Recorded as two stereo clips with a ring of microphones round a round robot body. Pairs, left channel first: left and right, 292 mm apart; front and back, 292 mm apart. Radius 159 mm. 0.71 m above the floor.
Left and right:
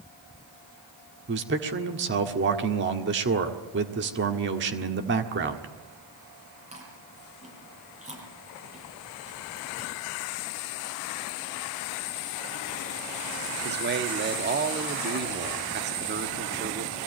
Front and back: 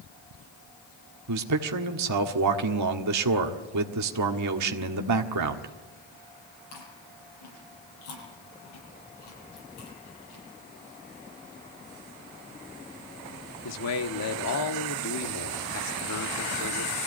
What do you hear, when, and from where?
1.3 s a man speaking: 145° right, 1.6 m
6.7 s chewing: 20° right, 9.5 m
13.6 s a man speaking: 40° right, 1.4 m